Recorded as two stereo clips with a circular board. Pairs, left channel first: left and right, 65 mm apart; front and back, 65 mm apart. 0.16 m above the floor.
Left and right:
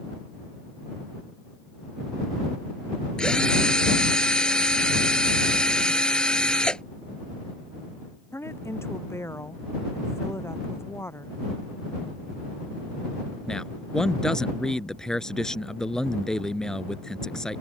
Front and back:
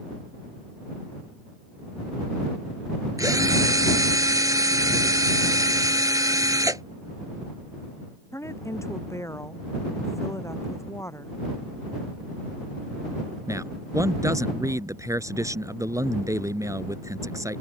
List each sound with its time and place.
3.2 s a drill: 165° left
8.3 s a woman speaking: 40° left
13.5 s a man speaking: 170° left